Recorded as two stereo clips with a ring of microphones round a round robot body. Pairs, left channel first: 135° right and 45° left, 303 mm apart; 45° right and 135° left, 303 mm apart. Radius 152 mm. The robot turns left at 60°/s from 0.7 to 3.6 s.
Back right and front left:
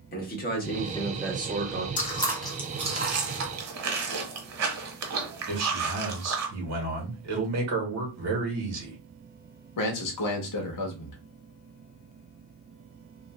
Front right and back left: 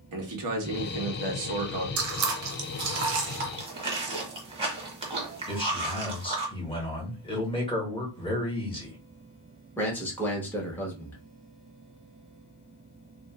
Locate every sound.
0.1 s a man speaking: 165° left, 1.1 m; by 1.9 s 95° left, 1.1 m
2.0 s chewing: 165° left, 0.9 m; by 6.5 s 65° left, 0.9 m
5.5 s a man speaking: 25° left, 1.4 m
9.8 s a man speaking: 130° right, 0.9 m